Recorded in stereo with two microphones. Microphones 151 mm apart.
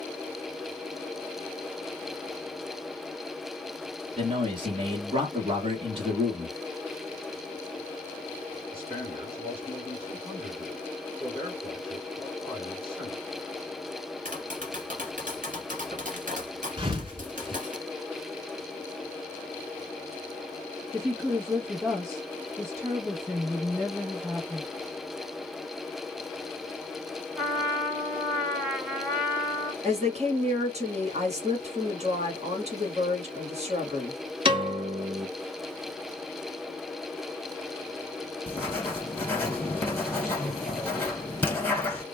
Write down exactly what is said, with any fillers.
The noise he made brought the robber into the room. The Spaniards lost more than two hundred men, for their forces were highly sent. If he could have lived with us, this terrible thing would never have happened. As they came nearer to me, I slipped from the drive onto the verge of the shrubbery.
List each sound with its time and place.
4.2 s a man speaking: 35° right (ahead or behind), 1.3 m
8.7 s a man speaking: centre (ahead or behind), 1.6 m
14.2 s tapping: 60° right (ahead or behind), 1.2 m
16.8 s a thud: 35° right (ahead or behind), 0.8 m
20.9 s a woman speaking: 20° right (ahead or behind), 1.0 m
27.4 s a trumpet: centre (ahead or behind), 1.7 m
29.8 s a woman speaking: 45° right (ahead or behind), 1.4 m
34.5 s a piano: 35° right (ahead or behind), 1.2 m
38.5 s writing: 15° left (ahead or behind), 1.4 m